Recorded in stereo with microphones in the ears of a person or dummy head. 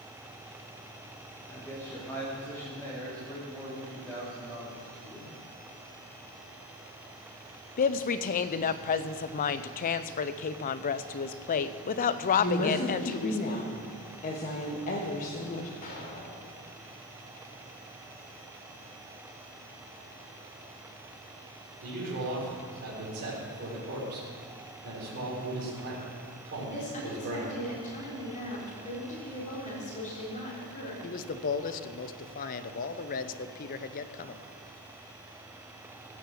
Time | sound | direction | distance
1.5 | a man speaking | 5° left (ahead or behind) | 1.7 m
7.8 | a woman speaking | 35° left (ahead or behind) | 0.6 m
12.4 | a woman speaking | 35° left (ahead or behind) | 1.5 m
15.8 | an explosion | 40° left (ahead or behind) | 2.5 m
21.8 | a man speaking | 55° right (ahead or behind) | 4 m
26.7 | a woman speaking | 35° left (ahead or behind) | 4 m
31.0 | a man speaking | 45° left (ahead or behind) | 0.9 m